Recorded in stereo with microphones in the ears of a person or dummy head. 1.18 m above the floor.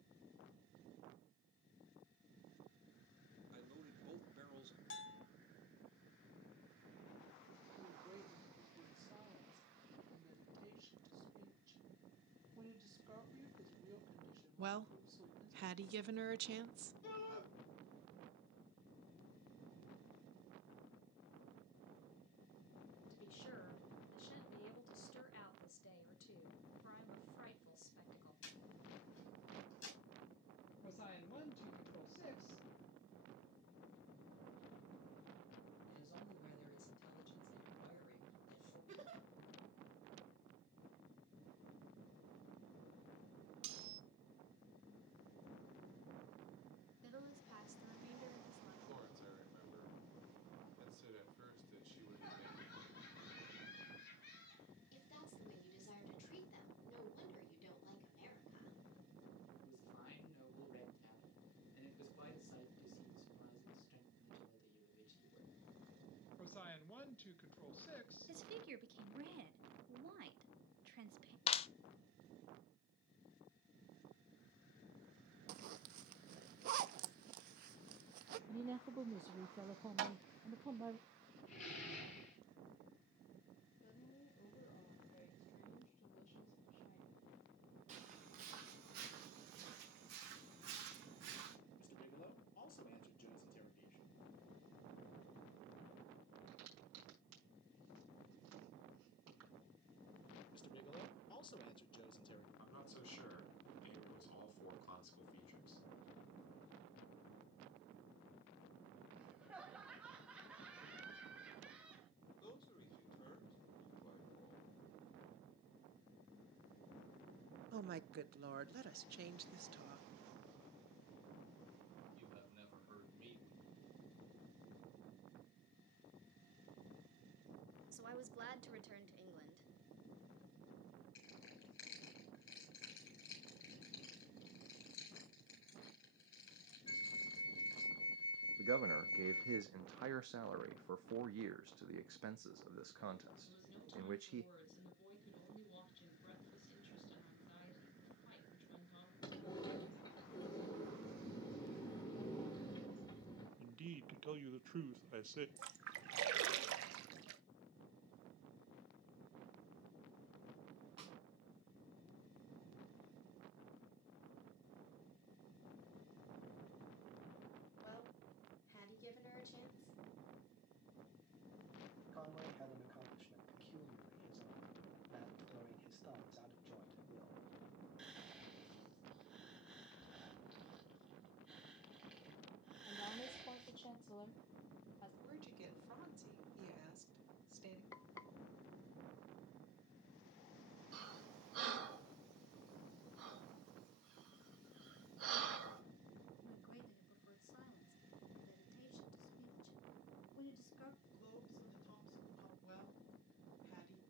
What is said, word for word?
I loaded both barrels. Silence and meditation to speech. When a discovery of his real condition. Well, had he given her a chance? To be sure, I shouldn't be able to stir out this day or two, for I'm a frightful spectacle. Procyon one, two, control six. It is only where there is intelligence and inquiry. Biddle has passed the remainder of his life. Florence, I remember, had said at first that she would remain. If that's the way you desire to treat them, no wonder you don't like America. It was a fine, noble red tab, and it was quite a sight to see the surprising strength and agility with which he worked. Procyon one, two, control six. His figure became red, white, transparent. An ineffable misery fell upon me, and upon my... Suddenly overawed by a strange, delicious shining. Mister Bigelow also answered Joe's interrogation. Mister Bigelow also answered Joe's interrogation. I'm not so sure. Maybe it was all four classical features. Those are easy terms, replied Paul. Oh, my good Lord, let us change this talk. You have never heard me. So I was glad to return to England. The governor gave his entire salary for four years to the expenses of this contest, in which he... Words, and the boy could only watch in breathless interest and anxiety the fight which went on. Indeed, to tell you the truth, I say... Given her a chance? Conway had an accomplishment peculiarly his own, that of throwing his thoughts out of joint at will. And on this point the Chancellor... Where'd you get Phronsie? He asked, stating... Globes on the tops of the top well, Patty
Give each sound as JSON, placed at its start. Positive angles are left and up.
{"t": 3.5, "sound": "a man speaking", "side_deg": -50, "distance_m": 1.8}
{"t": 4.9, "sound": "a bell", "side_deg": 65, "distance_m": 0.7}
{"t": 7.8, "sound": "a woman speaking", "side_deg": -15, "distance_m": 2.5}
{"t": 14.6, "sound": "a woman speaking", "side_deg": -45, "distance_m": 0.6}
{"t": 17.0, "sound": "a shout", "side_deg": 60, "distance_m": 7.0}
{"t": 23.1, "sound": "a woman speaking", "side_deg": 65, "distance_m": 1.7}
{"t": 28.4, "sound": "breathing", "side_deg": 75, "distance_m": 7.0}
{"t": 30.8, "sound": "a woman speaking", "side_deg": 45, "distance_m": 1.5}
{"t": 35.9, "sound": "a woman speaking", "side_deg": 50, "distance_m": 6.0}
{"t": 38.9, "sound": "a giggle", "side_deg": -40, "distance_m": 1.7}
{"t": 43.6, "sound": "cutlery clinking", "side_deg": -30, "distance_m": 0.6}
{"t": 47.0, "sound": "a woman speaking", "side_deg": -85, "distance_m": 1.6}
{"t": 48.9, "sound": "a man speaking", "side_deg": -85, "distance_m": 3.5}
{"t": 51.9, "sound": "laughter", "side_deg": 60, "distance_m": 6.5}
{"t": 54.9, "sound": "a woman speaking", "side_deg": 50, "distance_m": 8.0}
{"t": 59.6, "sound": "a man speaking", "side_deg": 70, "distance_m": 8.0}
{"t": 66.4, "sound": "a woman speaking", "side_deg": 15, "distance_m": 1.3}
{"t": 68.3, "sound": "a woman speaking", "side_deg": -50, "distance_m": 1.5}
{"t": 71.5, "sound": "a clap", "side_deg": 35, "distance_m": 0.6}
{"t": 75.5, "sound": "a zipper", "side_deg": -50, "distance_m": 0.7}
{"t": 78.5, "sound": "a woman speaking", "side_deg": -15, "distance_m": 0.6}
{"t": 80.0, "sound": "hammering", "side_deg": -75, "distance_m": 3.5}
{"t": 81.5, "sound": "a door slam", "side_deg": 45, "distance_m": 9.0}
{"t": 83.8, "sound": "a woman speaking", "side_deg": 45, "distance_m": 1.4}
{"t": 87.9, "sound": "footsteps", "side_deg": -45, "distance_m": 2.5}
{"t": 91.8, "sound": "a man speaking", "side_deg": 40, "distance_m": 1.5}
{"t": 96.5, "sound": "a crack", "side_deg": -85, "distance_m": 5.0}
{"t": 100.5, "sound": "a man speaking", "side_deg": 35, "distance_m": 1.2}
{"t": 102.6, "sound": "a man speaking", "side_deg": 80, "distance_m": 3.5}
{"t": 109.2, "sound": "laughter", "side_deg": -5, "distance_m": 0.8}
{"t": 112.4, "sound": "a man speaking", "side_deg": 30, "distance_m": 4.5}
{"t": 117.7, "sound": "a woman speaking", "side_deg": -45, "distance_m": 0.7}
{"t": 122.2, "sound": "a man speaking", "side_deg": -45, "distance_m": 3.5}
{"t": 127.9, "sound": "a woman speaking", "side_deg": -55, "distance_m": 0.8}
{"t": 131.2, "sound": "crushing", "side_deg": 75, "distance_m": 9.0}
{"t": 136.9, "sound": "a flute", "side_deg": 30, "distance_m": 0.8}
{"t": 138.6, "sound": "a man speaking", "side_deg": -75, "distance_m": 0.6}
{"t": 143.4, "sound": "a woman speaking", "side_deg": 40, "distance_m": 6.5}
{"t": 149.2, "sound": "a sliding door", "side_deg": 15, "distance_m": 1.4}
{"t": 153.6, "sound": "a man speaking", "side_deg": -45, "distance_m": 0.6}
{"t": 155.6, "sound": "a splash", "side_deg": -75, "distance_m": 0.9}
{"t": 161.0, "sound": "a snare drum", "side_deg": -35, "distance_m": 2.0}
{"t": 167.8, "sound": "a woman speaking", "side_deg": 20, "distance_m": 4.0}
{"t": 172.1, "sound": "a man speaking", "side_deg": -10, "distance_m": 1.9}
{"t": 178.0, "sound": "whispering", "side_deg": 0, "distance_m": 3.0}
{"t": 182.9, "sound": "a woman speaking", "side_deg": 20, "distance_m": 1.3}
{"t": 185.2, "sound": "a woman speaking", "side_deg": -85, "distance_m": 3.5}
{"t": 187.9, "sound": "frying", "side_deg": 20, "distance_m": 0.5}
{"t": 190.9, "sound": "breathing", "side_deg": -75, "distance_m": 4.0}
{"t": 196.4, "sound": "a woman speaking", "side_deg": 70, "distance_m": 1.8}
{"t": 201.0, "sound": "a man speaking", "side_deg": 65, "distance_m": 8.5}
{"t": 202.6, "sound": "a woman speaking", "side_deg": 80, "distance_m": 5.5}